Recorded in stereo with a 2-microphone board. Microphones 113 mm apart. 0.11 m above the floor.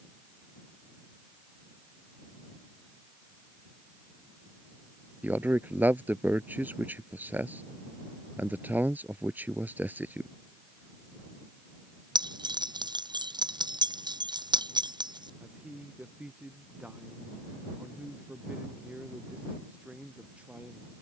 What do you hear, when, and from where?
5.2 s a man speaking: 15° right (ahead or behind)
12.2 s keys jangling: 40° right (ahead or behind)
15.4 s a man speaking: 10° right (ahead or behind)